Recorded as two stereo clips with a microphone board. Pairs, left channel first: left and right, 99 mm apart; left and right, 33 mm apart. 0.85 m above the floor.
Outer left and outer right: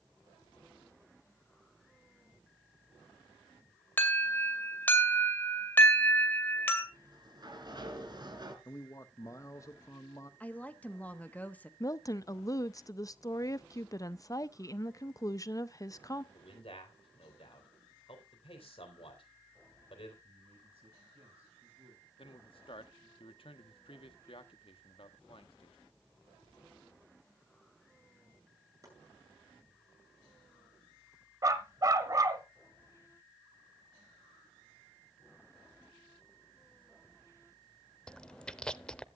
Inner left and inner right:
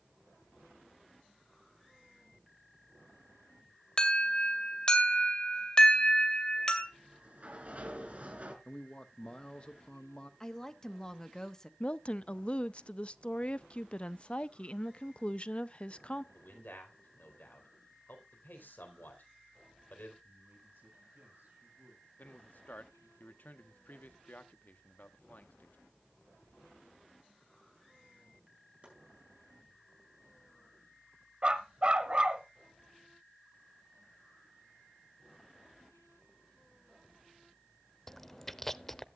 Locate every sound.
4.0 s an alarm: 20° left (ahead or behind), 2.5 m
6.9 s a sliding door: 50° right (ahead or behind), 3 m
8.7 s a man speaking: 30° left (ahead or behind), 1.2 m
10.4 s a woman speaking: 15° left (ahead or behind), 1.2 m
11.8 s a woman speaking: 35° left (ahead or behind), 0.5 m
16.3 s a man speaking: 80° left, 4 m
20.2 s a man speaking: 85° right, 7 m
22.2 s a man speaking: 65° left (ahead or behind), 1.2 m
28.8 s chopping: 40° right (ahead or behind), 8 m
31.4 s a dog barking: 35° right (ahead or behind), 1.4 m
38.1 s chewing: 10° left (ahead or behind), 0.5 m